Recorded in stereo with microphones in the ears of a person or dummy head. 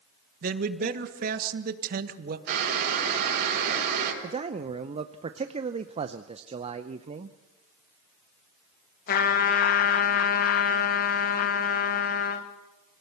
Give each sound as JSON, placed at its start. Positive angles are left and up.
{"t": 0.4, "sound": "a man speaking", "side_deg": -60, "distance_m": 1.6}
{"t": 2.5, "sound": "boiling", "side_deg": -60, "distance_m": 4.5}
{"t": 4.2, "sound": "a man speaking", "side_deg": -25, "distance_m": 0.6}
{"t": 9.1, "sound": "a trumpet", "side_deg": 55, "distance_m": 1.3}